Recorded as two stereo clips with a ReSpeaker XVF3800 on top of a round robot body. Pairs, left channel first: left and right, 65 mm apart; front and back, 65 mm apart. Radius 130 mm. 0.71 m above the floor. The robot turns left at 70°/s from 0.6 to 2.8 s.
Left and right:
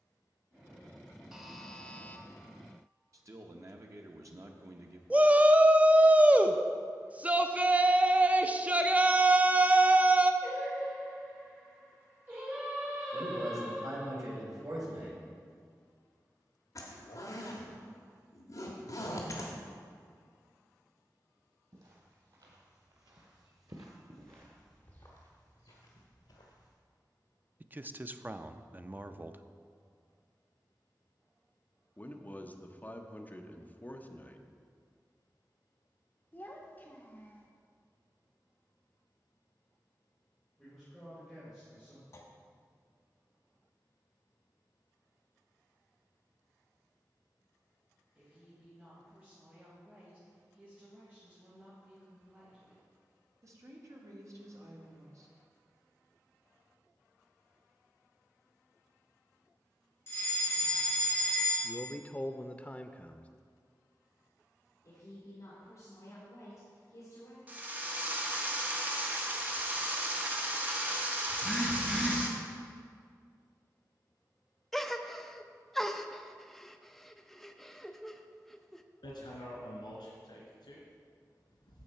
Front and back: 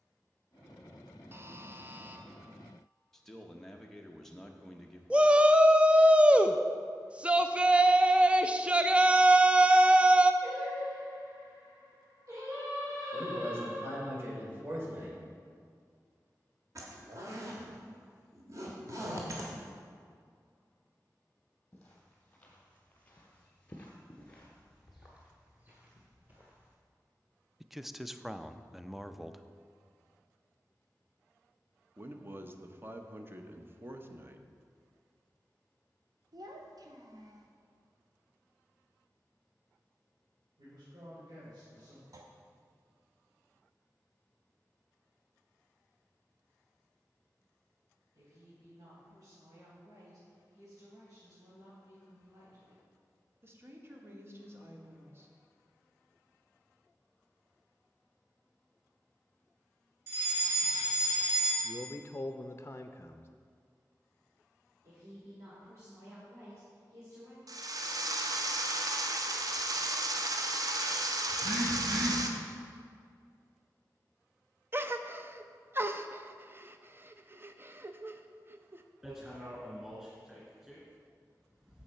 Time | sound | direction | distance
1.3 | a buzzer | 165° right | 1.0 m
3.1 | a man speaking | 85° right | 0.9 m
5.1 | a shout | 125° right | 0.6 m
10.4 | singing | 150° right | 3.5 m
13.1 | a man speaking | 125° right | 3 m
16.8 | a zipper | 130° left | 1.2 m
21.7 | footsteps | 65° right | 2 m
27.6 | a man speaking | 95° right | 0.6 m
32.0 | a man speaking | 145° left | 0.9 m
36.3 | a child speaking | 155° left | 1.2 m
40.6 | a man speaking | 175° right | 3 m
42.1 | a clunk | 135° left | 0.6 m
48.1 | a woman speaking | 155° right | 4 m
53.4 | a woman speaking | 130° right | 1.6 m
60.1 | a fire alarm | 135° left | 2.5 m
61.6 | a man speaking | 30° left | 0.6 m
64.8 | a woman speaking | 135° left | 2.5 m
67.5 | a drill | 155° right | 0.9 m
71.3 | a phone buzzing | 170° right | 3 m
74.7 | a gasp | 175° left | 0.7 m
79.0 | hammering | 100° left | 3 m